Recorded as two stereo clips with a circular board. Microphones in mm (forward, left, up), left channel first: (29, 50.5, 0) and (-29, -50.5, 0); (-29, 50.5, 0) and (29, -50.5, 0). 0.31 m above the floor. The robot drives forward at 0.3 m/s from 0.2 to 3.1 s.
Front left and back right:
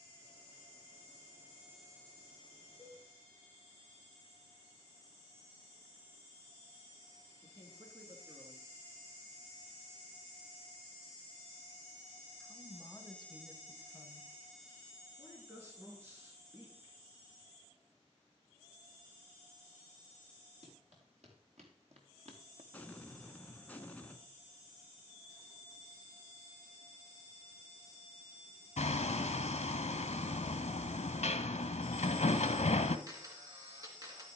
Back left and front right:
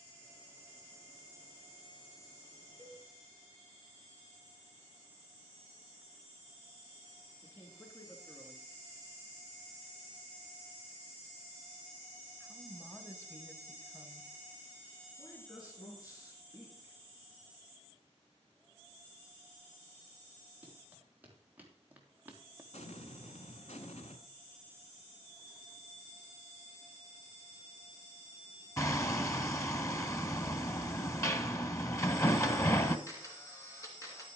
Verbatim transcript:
It came quickly but thoroughly. How modest we have become. Why dost not speak?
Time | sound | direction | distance
2.8 | a cowbell | 165° right | 4.5 m
7.4 | a man speaking | 170° right | 3.5 m
12.4 | a woman speaking | 70° left | 1.3 m
15.2 | a woman speaking | 175° left | 4.5 m
20.6 | running footsteps | 135° right | 4.5 m
22.7 | an explosion | 135° left | 1.0 m
28.8 | hammering | 60° left | 0.7 m
33.1 | a camera shutter | straight behind | 2.5 m